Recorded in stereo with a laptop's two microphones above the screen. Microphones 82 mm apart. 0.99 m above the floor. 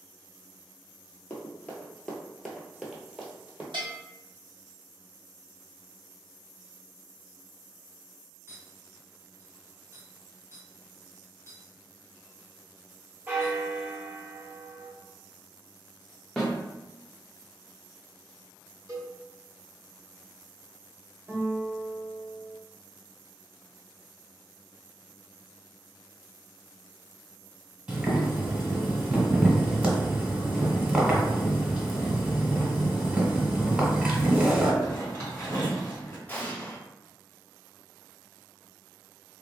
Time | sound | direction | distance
1.3 | running footsteps | 25° left (ahead or behind) | 1.1 m
3.7 | a bell | 70° right (ahead or behind) | 1.0 m
8.5 | a clink | 30° right (ahead or behind) | 0.8 m
13.3 | a bell | 20° right (ahead or behind) | 1.0 m
16.4 | a snare drum | 5° left (ahead or behind) | 0.7 m
18.9 | a cowbell | 45° right (ahead or behind) | 0.8 m
21.3 | a guitar | 20° right (ahead or behind) | 1.1 m
27.9 | boiling | 15° right (ahead or behind) | 1.2 m
34.8 | a zipper | 25° left (ahead or behind) | 1.2 m
36.3 | an explosion | 20° left (ahead or behind) | 0.6 m